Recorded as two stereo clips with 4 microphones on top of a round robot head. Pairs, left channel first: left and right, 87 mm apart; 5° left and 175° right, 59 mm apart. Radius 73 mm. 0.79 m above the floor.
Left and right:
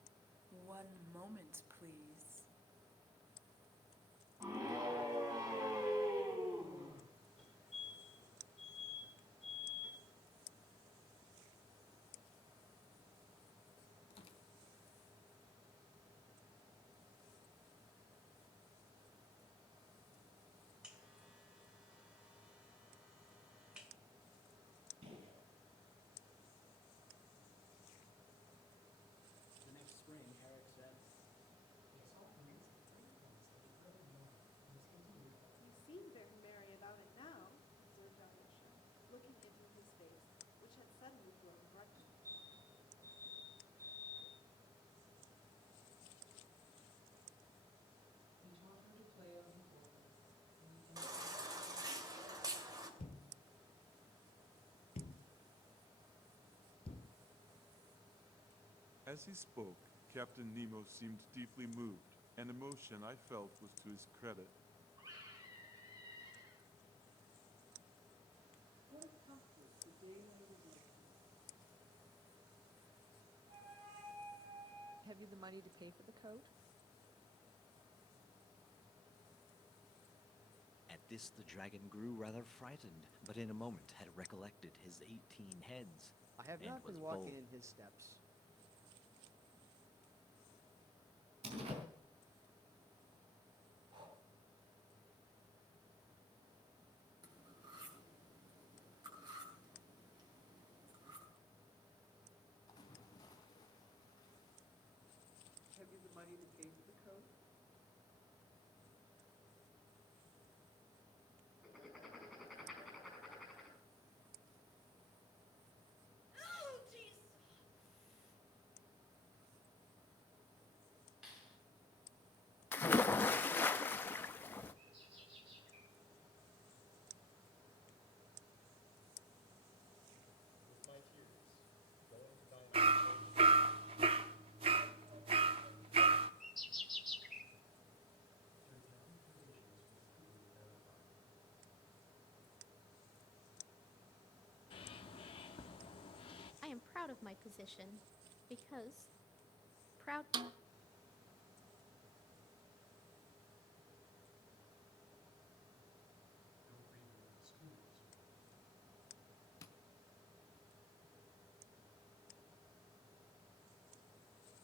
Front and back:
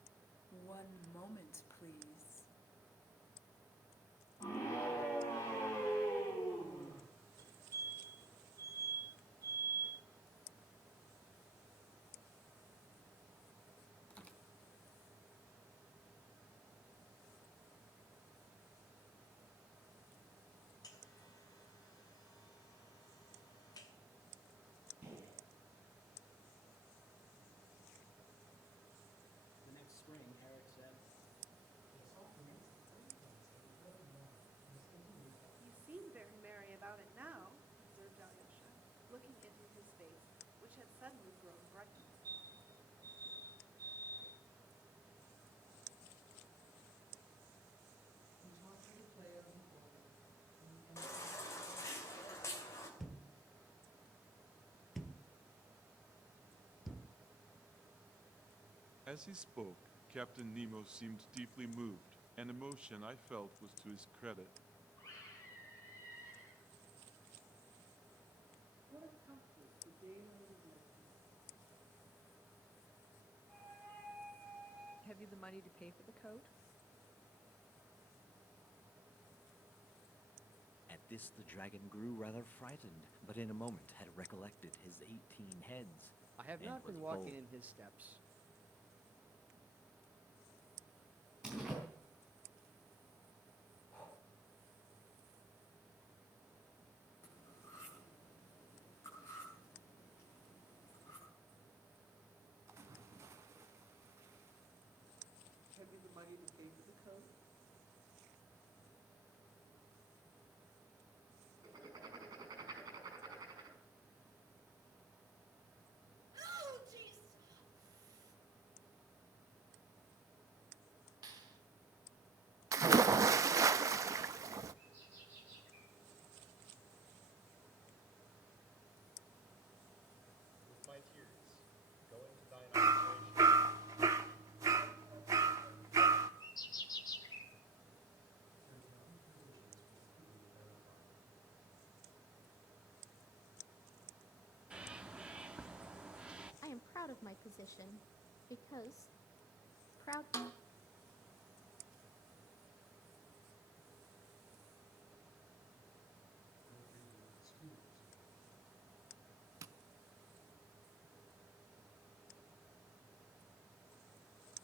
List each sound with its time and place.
0.5 s a woman speaking: 30° right, 1.7 m
4.4 s a scream: 35° right, 4.5 m
7.4 s a fire alarm: 175° right, 4.5 m
14.1 s tearing paper: 75° left, 1.7 m
20.8 s a buzzer: 10° right, 3 m
25.0 s a gunshot: 110° right, 4 m
29.6 s a man speaking: 30° left, 2.5 m
31.9 s a man speaking: 95° right, 9.5 m
35.6 s a woman speaking: 120° left, 1.9 m
42.0 s a fire alarm: 155° right, 9 m
48.4 s a woman speaking: 115° right, 8 m
51.0 s a baby crying: 45° right, 3 m
53.0 s a thud: 95° left, 1.0 m
59.1 s a man speaking: 115° right, 0.6 m
65.0 s a scream: 45° right, 7.5 m
68.9 s a woman speaking: 120° right, 2 m
73.5 s a flute: 90° right, 8 m
75.0 s a woman speaking: 65° right, 0.6 m
80.9 s a man speaking: 10° left, 0.5 m
86.4 s a man speaking: 125° right, 0.7 m
91.4 s a door slam: 95° right, 5 m
93.9 s breathing: 60° right, 3.5 m
97.2 s cutlery clinking: 50° right, 6.5 m
102.7 s a splash: 150° left, 1.3 m
105.7 s a woman speaking: 165° right, 2.5 m
111.6 s writing: straight behind, 5 m
116.2 s a shout: straight behind, 4 m
121.2 s a clap: 170° right, 5 m
122.7 s a splash: 160° left, 0.6 m
124.8 s a bird: 110° right, 9 m
130.7 s a man speaking: 105° left, 3 m
132.7 s hammering: 125° right, 0.6 m
136.4 s a bird: straight ahead, 2.5 m
138.6 s a man speaking: 170° right, 5.5 m
144.7 s a bird: 110° left, 1.2 m
146.6 s a woman speaking: 5° left, 0.7 m
150.3 s a snare drum: 55° right, 0.8 m
156.6 s a man speaking: 10° right, 4 m
159.6 s tapping: 150° left, 0.8 m